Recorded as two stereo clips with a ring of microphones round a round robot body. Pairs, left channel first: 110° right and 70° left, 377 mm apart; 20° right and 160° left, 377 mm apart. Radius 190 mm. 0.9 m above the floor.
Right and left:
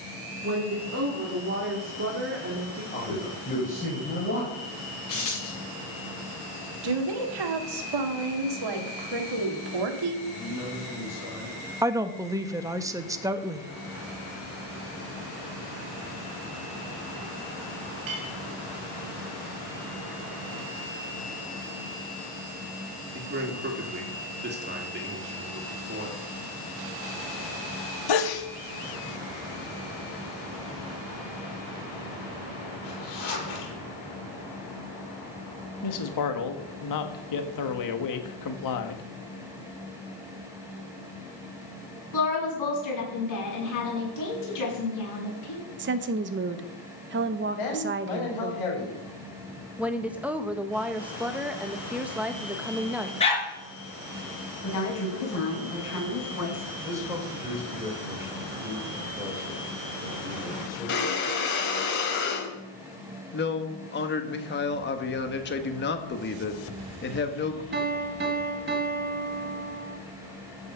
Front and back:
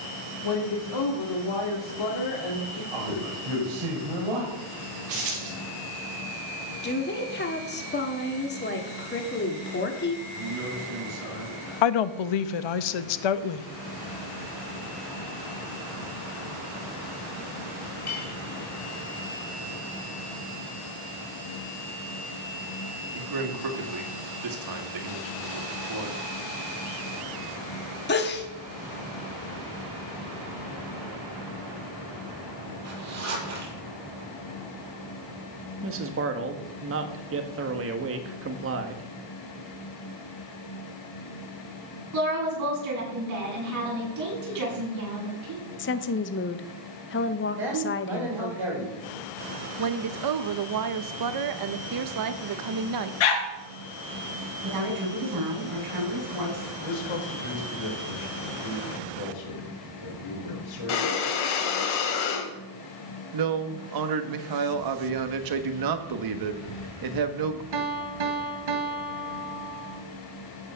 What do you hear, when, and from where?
0.4 s a woman speaking: 10° left, 2 m
2.9 s a man speaking: straight behind, 3.5 m
5.1 s a dropped coin: 165° right, 7 m
6.8 s a woman speaking: 40° left, 1.9 m
10.3 s a man speaking: 150° right, 7 m
11.8 s a woman speaking: 15° right, 0.9 m
18.1 s a clink: 25° left, 4.5 m
23.1 s a man speaking: 130° left, 2.5 m
28.1 s a sneeze: 85° right, 1.7 m
32.8 s a zipper: 155° right, 7.5 m
35.8 s a man speaking: 150° right, 1.5 m
42.1 s a woman speaking: 155° right, 7.5 m
45.8 s a woman speaking: 20° left, 0.8 m
47.6 s a man speaking: 150° right, 4 m
49.8 s a woman speaking: 155° left, 1.0 m
53.2 s a dog barking: 40° right, 3.5 m
54.6 s a woman speaking: 165° right, 6 m
56.8 s a man speaking: 15° right, 4 m
60.9 s breathing: 50° right, 2 m
63.3 s a man speaking: 175° right, 1.3 m
67.7 s a piano: 130° left, 1.8 m